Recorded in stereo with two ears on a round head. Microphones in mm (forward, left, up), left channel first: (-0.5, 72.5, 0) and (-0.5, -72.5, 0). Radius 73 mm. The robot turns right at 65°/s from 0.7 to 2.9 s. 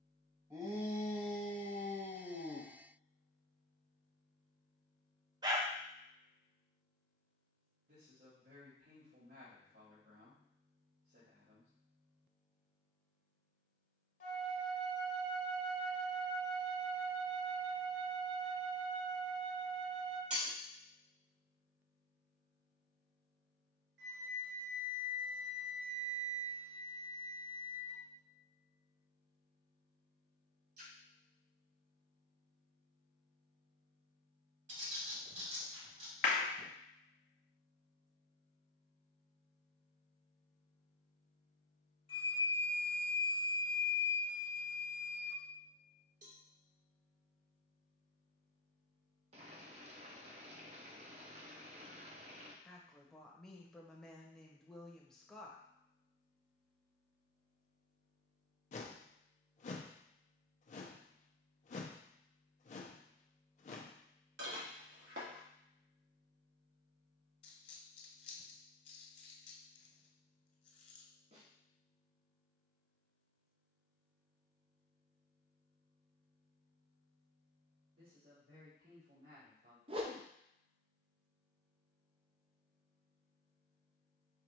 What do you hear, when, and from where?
0.5 s a shout: 20° right, 1.4 m; by 2.7 s 110° left, 1.4 m
5.4 s a dog barking: 25° right (ahead or behind), 0.7 m
7.9 s a man speaking: 75° right (ahead or behind), 2.5 m
14.2 s a flute: 50° left (ahead or behind), 1.2 m
20.3 s breaking glass: 50° right (ahead or behind), 2 m
24.0 s a flute: 75° right (ahead or behind), 1.9 m
30.8 s a splash: 65° right (ahead or behind), 2.5 m
34.7 s a bird: 50° right (ahead or behind), 1.9 m
36.2 s a clap: 55° left (ahead or behind), 0.7 m
42.1 s a flute: 35° left (ahead or behind), 1.1 m
46.2 s a cowbell: 55° right (ahead or behind), 1.2 m
49.3 s boiling: 45° right (ahead or behind), 0.8 m
52.6 s a woman speaking: 5° left (ahead or behind), 1.0 m
58.7 s a whoosh: 50° left (ahead or behind), 0.8 m
64.4 s dishes clattering: 80° right, 1.5 m
67.4 s a dropped coin: 40° left (ahead or behind), 1.7 m
71.3 s a snare drum: 50° right (ahead or behind), 1.7 m
78.0 s a man speaking: 70° right (ahead or behind), 2.0 m
79.9 s a whoosh: 35° right (ahead or behind), 0.6 m